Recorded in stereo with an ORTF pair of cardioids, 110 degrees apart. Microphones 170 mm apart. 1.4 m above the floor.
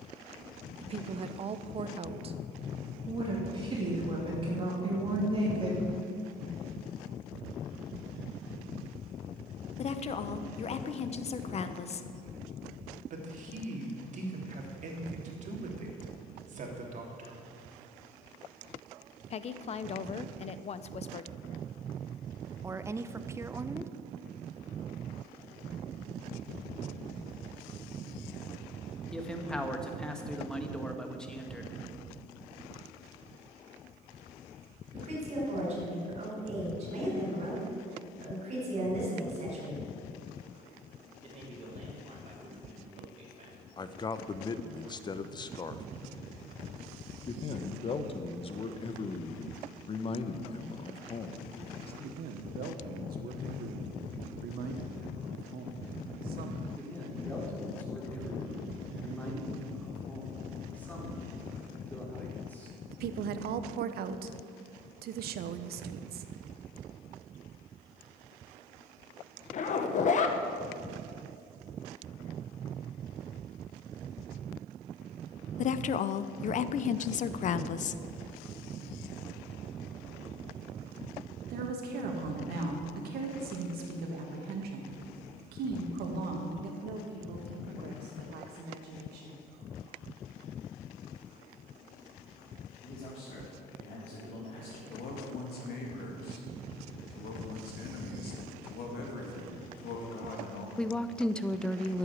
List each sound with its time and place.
0.8 s a woman speaking: 35° right, 0.9 m
3.1 s a woman speaking: 30° right, 3 m
9.8 s a woman speaking: 40° left, 1.0 m
13.1 s a man speaking: 45° right, 3 m
19.3 s a woman speaking: 40° left, 0.7 m
22.6 s a woman speaking: 15° right, 0.7 m
29.1 s a man speaking: 5° left, 1.7 m
34.9 s a woman speaking: 45° right, 5.5 m
41.2 s a man speaking: 35° right, 5 m
43.8 s a man speaking: 25° left, 0.8 m
47.3 s a man speaking: 35° left, 1.1 m
52.0 s a man speaking: 60° right, 1.1 m
56.8 s a man speaking: 10° left, 4 m
62.9 s a woman speaking: 65° right, 0.9 m
69.5 s a zipper: 45° left, 1.2 m
75.6 s a woman speaking: 45° left, 0.6 m
81.4 s a woman speaking: 65° right, 2.0 m
86.8 s a woman speaking: 70° right, 2 m
92.8 s a man speaking: 35° left, 4 m
94.9 s a man speaking: 70° left, 3 m
100.8 s a woman speaking: 5° left, 0.6 m